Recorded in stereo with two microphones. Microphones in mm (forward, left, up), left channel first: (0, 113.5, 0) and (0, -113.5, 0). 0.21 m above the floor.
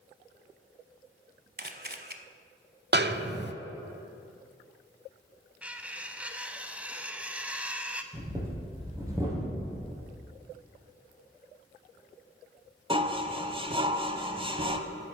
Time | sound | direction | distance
1.6 | a camera shutter | 45° right (ahead or behind) | 0.8 m
2.9 | a snare drum | 50° right (ahead or behind) | 0.5 m
5.6 | cutlery clinking | 5° right (ahead or behind) | 0.7 m
8.1 | breathing | 15° right (ahead or behind) | 3.5 m
12.9 | dishes clattering | 25° right (ahead or behind) | 0.7 m